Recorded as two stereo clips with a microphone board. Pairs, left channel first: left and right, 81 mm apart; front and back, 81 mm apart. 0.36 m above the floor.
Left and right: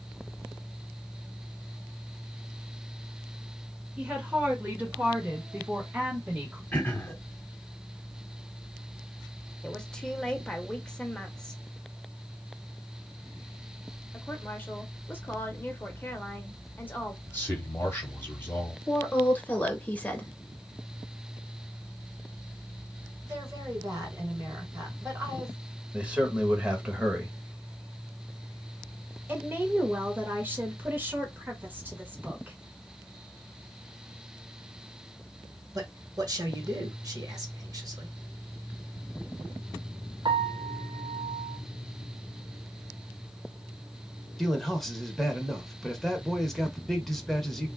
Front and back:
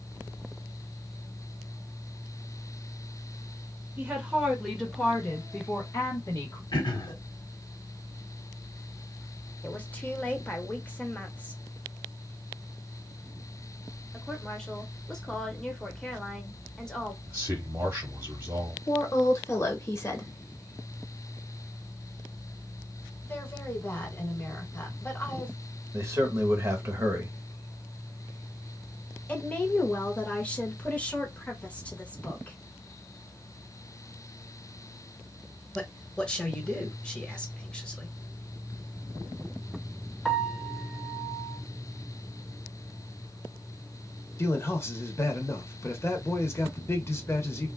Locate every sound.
4.0 s a woman speaking: 150° right, 1.1 m; by 6.6 s 25° right, 1.5 m
6.7 s throat clearing: 20° left, 1.2 m
9.6 s a woman speaking: 20° left, 0.8 m
14.1 s a woman speaking: 65° left, 0.9 m
17.3 s a man speaking: 135° left, 1.0 m
18.9 s a woman speaking: 30° left, 1.0 m
23.2 s a woman speaking: 60° right, 2.0 m
25.9 s a man speaking: 155° right, 1.1 m
29.3 s a woman speaking: 55° right, 1.0 m
35.8 s a man speaking: 75° right, 1.2 m
40.2 s a piano: 85° right, 0.6 m
44.4 s a man speaking: 5° left, 0.9 m